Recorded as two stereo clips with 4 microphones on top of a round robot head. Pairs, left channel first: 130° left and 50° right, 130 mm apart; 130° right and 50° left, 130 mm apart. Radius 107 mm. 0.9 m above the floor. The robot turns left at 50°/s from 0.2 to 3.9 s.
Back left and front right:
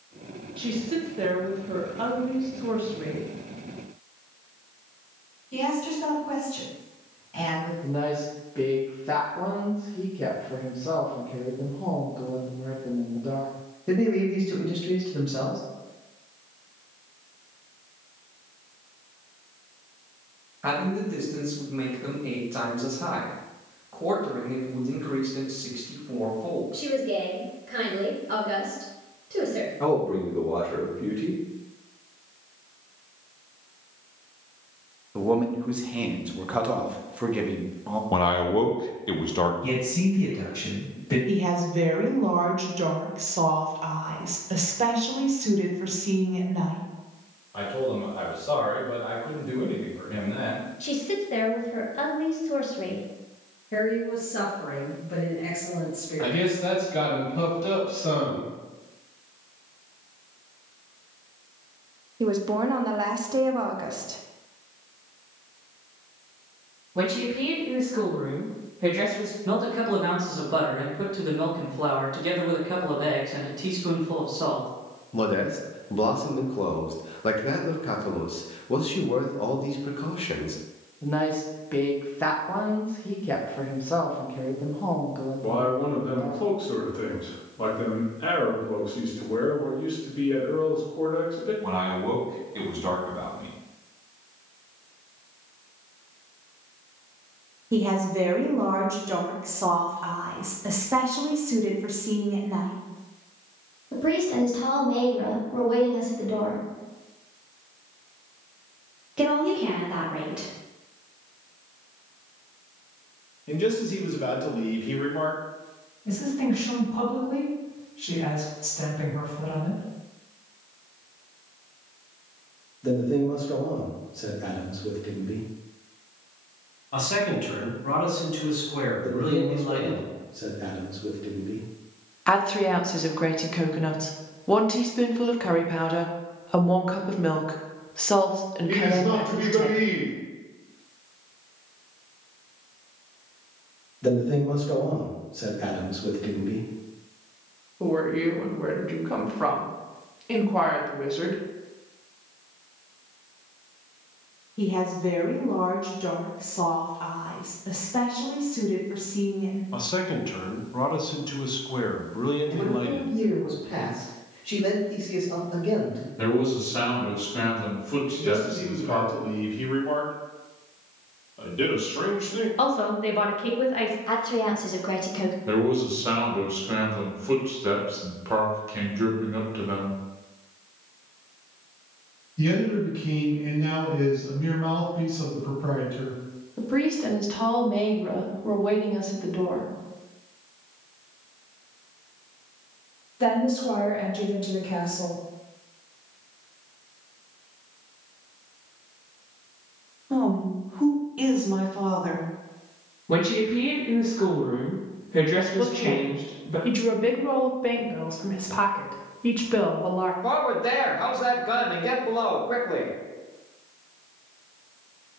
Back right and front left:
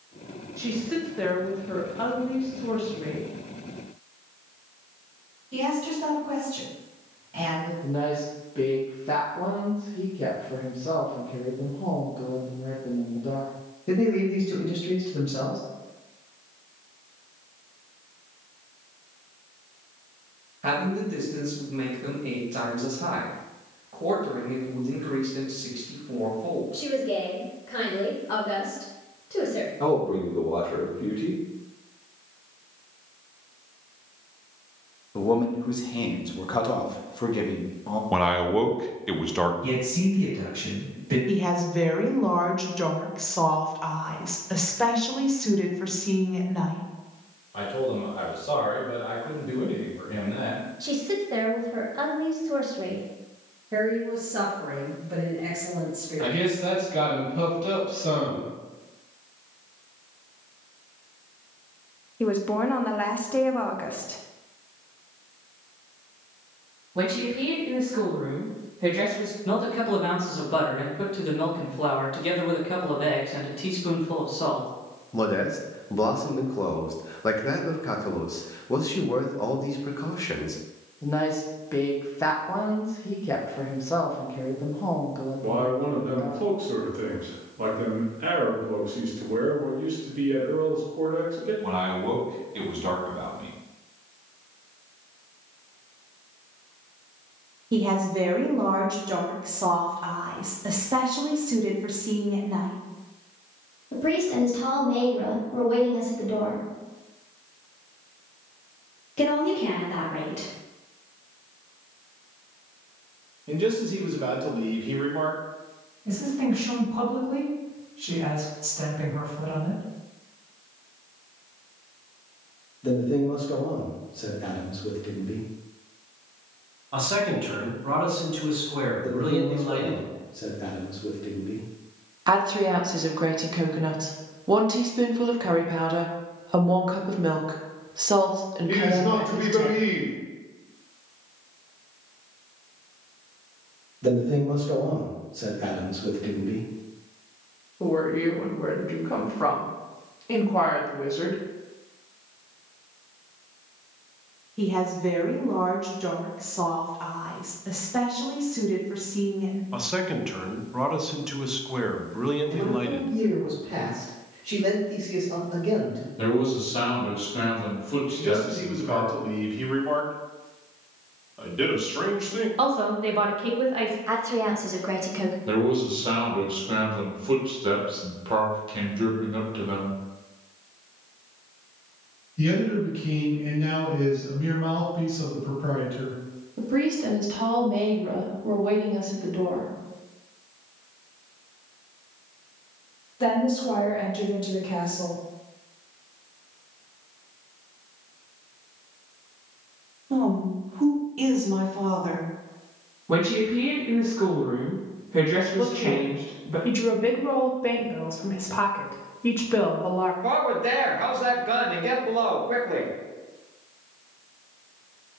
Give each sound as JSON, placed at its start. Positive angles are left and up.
{"t": 0.6, "sound": "a woman speaking", "azimuth_deg": -10, "distance_m": 0.8}
{"t": 5.5, "sound": "a woman speaking", "azimuth_deg": 90, "distance_m": 1.9}
{"t": 7.8, "sound": "a woman speaking", "azimuth_deg": -165, "distance_m": 1.0}
{"t": 13.9, "sound": "a man speaking", "azimuth_deg": -140, "distance_m": 1.0}
{"t": 20.6, "sound": "a man speaking", "azimuth_deg": 20, "distance_m": 1.2}
{"t": 26.7, "sound": "a woman speaking", "azimuth_deg": -80, "distance_m": 0.8}
{"t": 29.8, "sound": "a man speaking", "azimuth_deg": -170, "distance_m": 1.1}
{"t": 35.1, "sound": "a man speaking", "azimuth_deg": -125, "distance_m": 0.6}
{"t": 38.1, "sound": "a man speaking", "azimuth_deg": 135, "distance_m": 0.5}
{"t": 39.6, "sound": "a man speaking", "azimuth_deg": 65, "distance_m": 1.7}
{"t": 41.3, "sound": "a woman speaking", "azimuth_deg": -40, "distance_m": 0.8}
{"t": 47.5, "sound": "a man speaking", "azimuth_deg": -165, "distance_m": 1.8}
{"t": 50.8, "sound": "a woman speaking", "azimuth_deg": 110, "distance_m": 0.7}
{"t": 53.7, "sound": "a woman speaking", "azimuth_deg": 115, "distance_m": 0.9}
{"t": 56.2, "sound": "a man speaking", "azimuth_deg": 65, "distance_m": 1.9}
{"t": 62.2, "sound": "a woman speaking", "azimuth_deg": -65, "distance_m": 0.5}
{"t": 67.0, "sound": "a woman speaking", "azimuth_deg": 5, "distance_m": 1.1}
{"t": 69.5, "sound": "a man speaking", "azimuth_deg": -105, "distance_m": 1.2}
{"t": 75.1, "sound": "a man speaking", "azimuth_deg": 170, "distance_m": 0.6}
{"t": 81.0, "sound": "a woman speaking", "azimuth_deg": -170, "distance_m": 0.8}
{"t": 85.4, "sound": "a man speaking", "azimuth_deg": 75, "distance_m": 1.2}
{"t": 91.6, "sound": "a man speaking", "azimuth_deg": 15, "distance_m": 1.1}
{"t": 97.7, "sound": "a woman speaking", "azimuth_deg": 10, "distance_m": 0.6}
{"t": 103.9, "sound": "a woman speaking", "azimuth_deg": -170, "distance_m": 1.4}
{"t": 109.2, "sound": "a woman speaking", "azimuth_deg": -135, "distance_m": 0.9}
{"t": 113.5, "sound": "a man speaking", "azimuth_deg": 105, "distance_m": 0.8}
{"t": 116.0, "sound": "a woman speaking", "azimuth_deg": 95, "distance_m": 1.9}
{"t": 122.8, "sound": "a man speaking", "azimuth_deg": -170, "distance_m": 1.4}
{"t": 126.9, "sound": "a man speaking", "azimuth_deg": 105, "distance_m": 1.2}
{"t": 129.0, "sound": "a man speaking", "azimuth_deg": -90, "distance_m": 0.8}
{"t": 132.3, "sound": "a woman speaking", "azimuth_deg": 55, "distance_m": 0.6}
{"t": 138.7, "sound": "a man speaking", "azimuth_deg": -80, "distance_m": 0.8}
{"t": 144.0, "sound": "a man speaking", "azimuth_deg": 45, "distance_m": 1.4}
{"t": 147.8, "sound": "a woman speaking", "azimuth_deg": -130, "distance_m": 0.9}
{"t": 154.6, "sound": "a woman speaking", "azimuth_deg": 135, "distance_m": 0.8}
{"t": 159.7, "sound": "a man speaking", "azimuth_deg": 135, "distance_m": 0.6}
{"t": 162.5, "sound": "a man speaking", "azimuth_deg": 85, "distance_m": 2.0}
{"t": 166.2, "sound": "a man speaking", "azimuth_deg": -165, "distance_m": 1.6}
{"t": 168.1, "sound": "a man speaking", "azimuth_deg": 135, "distance_m": 1.2}
{"t": 172.6, "sound": "a woman speaking", "azimuth_deg": 95, "distance_m": 0.7}
{"t": 174.1, "sound": "a woman speaking", "azimuth_deg": 105, "distance_m": 0.7}
{"t": 175.5, "sound": "a man speaking", "azimuth_deg": 15, "distance_m": 1.0}
{"t": 182.4, "sound": "a man speaking", "azimuth_deg": -165, "distance_m": 1.8}
{"t": 186.6, "sound": "a woman speaking", "azimuth_deg": 45, "distance_m": 0.9}
{"t": 193.2, "sound": "a woman speaking", "azimuth_deg": 180, "distance_m": 1.5}
{"t": 200.1, "sound": "a woman speaking", "azimuth_deg": 30, "distance_m": 0.9}
{"t": 203.1, "sound": "a woman speaking", "azimuth_deg": 115, "distance_m": 1.5}
{"t": 205.6, "sound": "a woman speaking", "azimuth_deg": -170, "distance_m": 0.7}
{"t": 210.2, "sound": "a woman speaking", "azimuth_deg": 70, "distance_m": 0.8}